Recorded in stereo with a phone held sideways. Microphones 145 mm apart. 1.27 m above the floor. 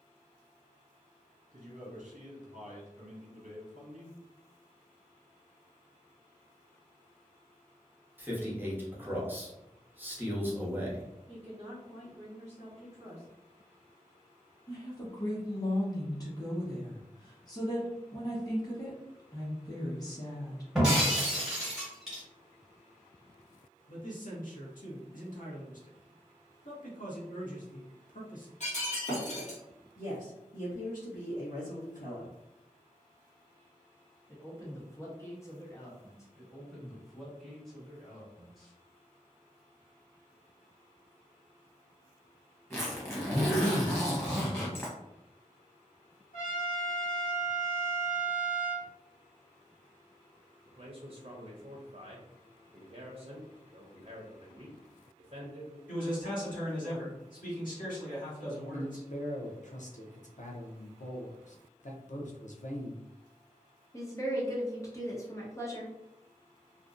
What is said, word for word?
Did you ever see it, why it coming to the Bay of Fundy? fifty-eight across, steals away. You cannot quite bring yourself to trust. I have a great longing to go there, so that when I think of it, I'm very sad. But this censure, too, is entirely mistaken. Not because it urges me purposely. Yes, he appears to be a resolute fellow. It opened the floodgates of their eloquence. It opened the floodgates of their eloquence. The place was strongly fortified. The garrison, though comparatively weak, defended. It was as taciturn as ever, speaking scarcely a half dozen words. It barely trusted its battering bulwarks. That boast was vain. It is very good of you to do this for my pleasure.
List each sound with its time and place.
1.5 s a man speaking: 65° right (ahead or behind), 1.0 m
8.2 s a man speaking: 15° right (ahead or behind), 0.8 m
11.3 s a woman speaking: 20° right (ahead or behind), 0.8 m
14.7 s a woman speaking: 25° left (ahead or behind), 0.9 m
20.8 s breaking glass: 5° right (ahead or behind), 1.3 m
23.9 s a man speaking: 75° left (ahead or behind), 0.9 m
28.6 s breaking glass: 55° left (ahead or behind), 0.9 m
30.0 s a woman speaking: 80° left, 0.9 m
34.3 s a man speaking: 20° left (ahead or behind), 0.9 m
36.4 s a man speaking: centre (ahead or behind), 1.3 m
42.7 s a zipper: 15° left (ahead or behind), 0.8 m
46.3 s a trumpet: 75° left (ahead or behind), 1.5 m
50.7 s a man speaking: 50° right (ahead or behind), 0.5 m
55.9 s a man speaking: 75° left (ahead or behind), 1.5 m
58.7 s a man speaking: 60° left (ahead or behind), 0.5 m
63.9 s a woman speaking: 25° left (ahead or behind), 0.8 m